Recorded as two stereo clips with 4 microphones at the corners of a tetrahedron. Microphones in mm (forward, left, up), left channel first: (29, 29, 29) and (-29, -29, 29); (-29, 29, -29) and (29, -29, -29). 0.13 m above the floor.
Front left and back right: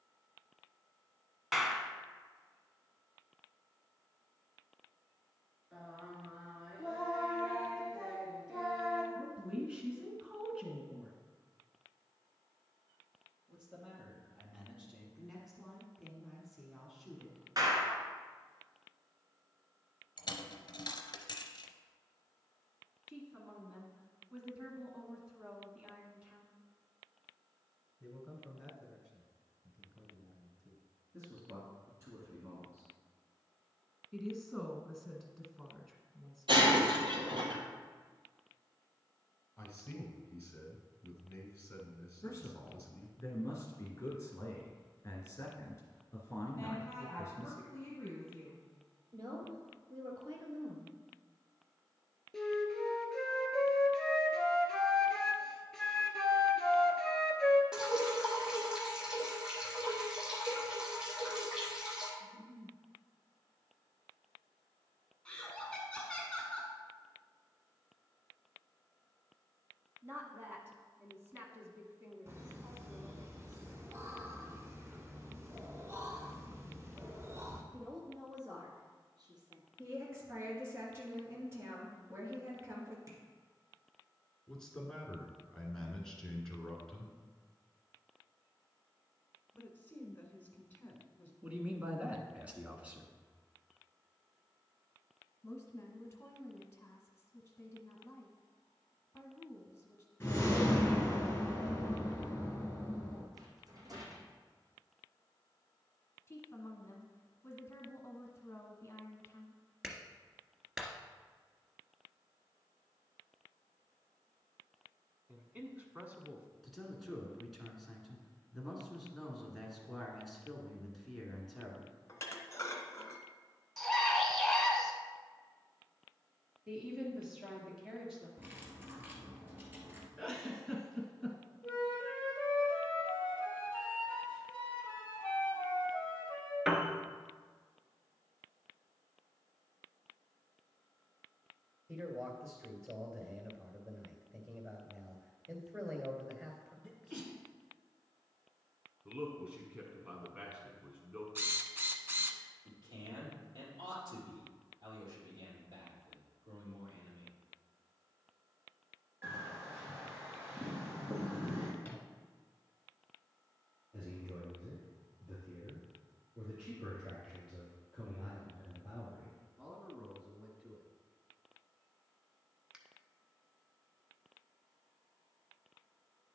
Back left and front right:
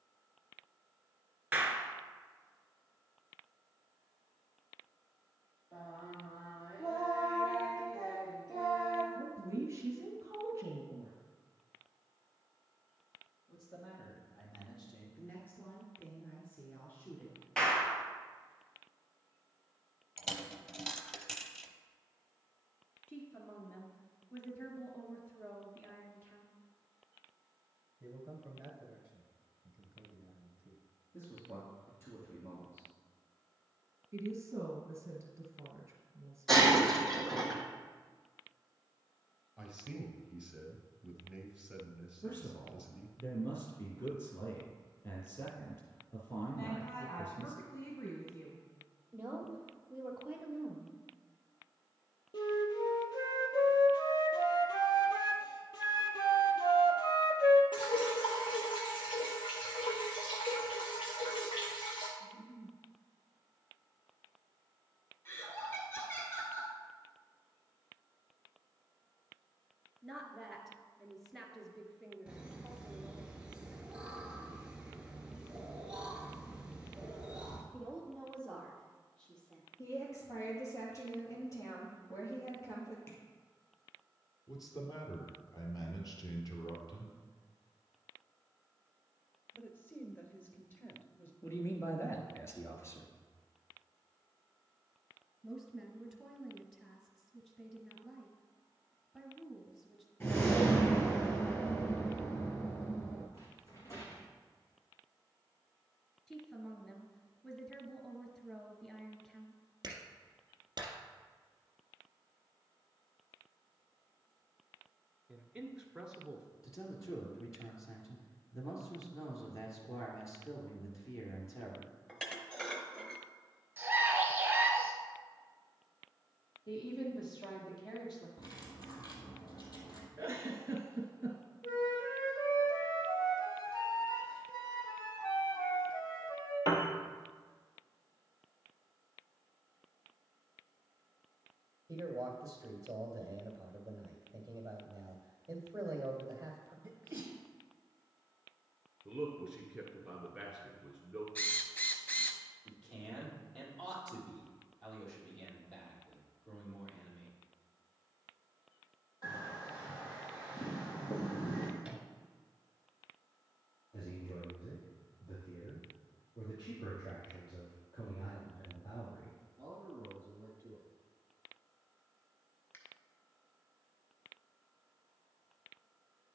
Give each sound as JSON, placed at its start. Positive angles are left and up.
{"t": 1.5, "sound": "a clap", "azimuth_deg": -50, "distance_m": 0.8}
{"t": 5.7, "sound": "singing", "azimuth_deg": 145, "distance_m": 2.5}
{"t": 9.2, "sound": "a woman speaking", "azimuth_deg": -65, "distance_m": 1.6}
{"t": 13.5, "sound": "a man speaking", "azimuth_deg": 150, "distance_m": 4.0}
{"t": 15.2, "sound": "a woman speaking", "azimuth_deg": 140, "distance_m": 1.6}
{"t": 17.6, "sound": "a clap", "azimuth_deg": -150, "distance_m": 1.8}
{"t": 20.2, "sound": "a dropped coin", "azimuth_deg": 55, "distance_m": 0.7}
{"t": 23.1, "sound": "a woman speaking", "azimuth_deg": 165, "distance_m": 1.8}
{"t": 28.0, "sound": "a man speaking", "azimuth_deg": -50, "distance_m": 1.3}
{"t": 31.1, "sound": "a man speaking", "azimuth_deg": 180, "distance_m": 2.0}
{"t": 34.1, "sound": "a woman speaking", "azimuth_deg": -50, "distance_m": 1.5}
{"t": 36.5, "sound": "breaking glass", "azimuth_deg": -140, "distance_m": 1.4}
{"t": 39.6, "sound": "a man speaking", "azimuth_deg": 50, "distance_m": 1.2}
{"t": 42.2, "sound": "a man speaking", "azimuth_deg": 90, "distance_m": 2.5}
{"t": 46.5, "sound": "a woman speaking", "azimuth_deg": 100, "distance_m": 3.0}
{"t": 49.1, "sound": "a woman speaking", "azimuth_deg": -110, "distance_m": 2.0}
{"t": 52.3, "sound": "a flute", "azimuth_deg": 130, "distance_m": 1.0}
{"t": 57.7, "sound": "dripping", "azimuth_deg": 145, "distance_m": 1.6}
{"t": 62.2, "sound": "a giggle", "azimuth_deg": -85, "distance_m": 1.5}
{"t": 65.2, "sound": "laughter", "azimuth_deg": 110, "distance_m": 1.4}
{"t": 70.0, "sound": "a woman speaking", "azimuth_deg": -135, "distance_m": 1.4}
{"t": 72.3, "sound": "laughter", "azimuth_deg": -115, "distance_m": 1.5}
{"t": 77.7, "sound": "a woman speaking", "azimuth_deg": -145, "distance_m": 2.5}
{"t": 79.8, "sound": "a woman speaking", "azimuth_deg": 170, "distance_m": 3.0}
{"t": 83.1, "sound": "tapping", "azimuth_deg": -175, "distance_m": 1.8}
{"t": 84.5, "sound": "a man speaking", "azimuth_deg": 125, "distance_m": 2.0}
{"t": 89.5, "sound": "a woman speaking", "azimuth_deg": 90, "distance_m": 1.2}
{"t": 91.4, "sound": "a man speaking", "azimuth_deg": 160, "distance_m": 1.3}
{"t": 95.4, "sound": "a woman speaking", "azimuth_deg": 55, "distance_m": 1.3}
{"t": 100.2, "sound": "a whoosh", "azimuth_deg": 95, "distance_m": 2.5}
{"t": 103.3, "sound": "a rattle", "azimuth_deg": -175, "distance_m": 1.8}
{"t": 106.3, "sound": "a woman speaking", "azimuth_deg": 55, "distance_m": 1.2}
{"t": 109.8, "sound": "a clap", "azimuth_deg": -55, "distance_m": 1.5}
{"t": 115.3, "sound": "a man speaking", "azimuth_deg": -105, "distance_m": 1.1}
{"t": 116.6, "sound": "a man speaking", "azimuth_deg": 135, "distance_m": 2.0}
{"t": 122.1, "sound": "dishes clattering", "azimuth_deg": 60, "distance_m": 1.0}
{"t": 123.8, "sound": "a scream", "azimuth_deg": -35, "distance_m": 1.3}
{"t": 126.7, "sound": "a woman speaking", "azimuth_deg": 145, "distance_m": 3.0}
{"t": 128.4, "sound": "cutlery clinking", "azimuth_deg": 160, "distance_m": 1.5}
{"t": 130.2, "sound": "a giggle", "azimuth_deg": -45, "distance_m": 1.7}
{"t": 131.6, "sound": "a flute", "azimuth_deg": 110, "distance_m": 3.0}
{"t": 136.7, "sound": "a piano", "azimuth_deg": 145, "distance_m": 1.0}
{"t": 141.9, "sound": "a man speaking", "azimuth_deg": -85, "distance_m": 2.0}
{"t": 146.8, "sound": "a sneeze", "azimuth_deg": -45, "distance_m": 1.3}
{"t": 149.1, "sound": "a man speaking", "azimuth_deg": -95, "distance_m": 1.2}
{"t": 151.3, "sound": "a drill", "azimuth_deg": -175, "distance_m": 0.6}
{"t": 152.7, "sound": "a man speaking", "azimuth_deg": -150, "distance_m": 3.5}
{"t": 159.2, "sound": "a bird", "azimuth_deg": 165, "distance_m": 3.5}
{"t": 161.8, "sound": "a microwave", "azimuth_deg": 15, "distance_m": 1.0}
{"t": 163.9, "sound": "a man speaking", "azimuth_deg": 145, "distance_m": 2.5}
{"t": 169.6, "sound": "a man speaking", "azimuth_deg": -60, "distance_m": 1.9}
{"t": 172.7, "sound": "a finger snap", "azimuth_deg": 155, "distance_m": 0.9}